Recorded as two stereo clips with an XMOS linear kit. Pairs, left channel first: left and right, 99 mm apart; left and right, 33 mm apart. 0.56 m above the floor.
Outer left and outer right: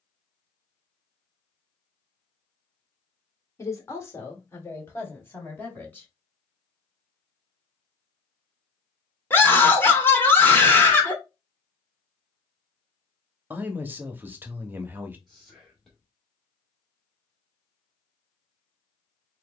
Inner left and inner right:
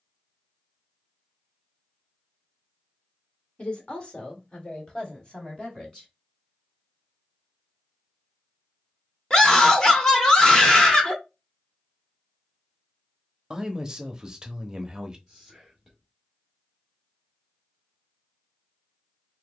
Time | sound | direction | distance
3.6 | a woman speaking | 30° left (ahead or behind) | 1.5 m
9.3 | a scream | 20° left (ahead or behind) | 1.5 m
13.5 | a man speaking | 20° right (ahead or behind) | 1.0 m
15.3 | whispering | centre (ahead or behind) | 1.5 m